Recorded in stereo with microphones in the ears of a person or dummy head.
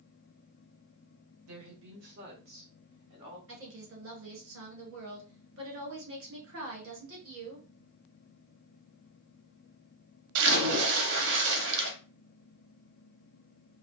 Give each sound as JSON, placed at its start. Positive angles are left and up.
{"t": 1.5, "sound": "a woman speaking", "side_deg": -80, "distance_m": 0.9}
{"t": 3.5, "sound": "a woman speaking", "side_deg": -70, "distance_m": 1.4}
{"t": 10.3, "sound": "a splash", "side_deg": -65, "distance_m": 0.6}